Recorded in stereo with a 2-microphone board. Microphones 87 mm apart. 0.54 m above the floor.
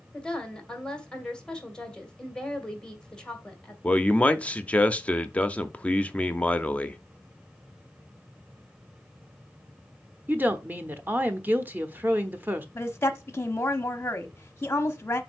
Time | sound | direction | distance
0.1 | a woman speaking | 10° left (ahead or behind) | 2.0 m
3.8 | a man speaking | 15° left (ahead or behind) | 0.6 m
10.3 | a woman speaking | 20° right (ahead or behind) | 0.9 m
12.8 | a woman speaking | 25° left (ahead or behind) | 0.8 m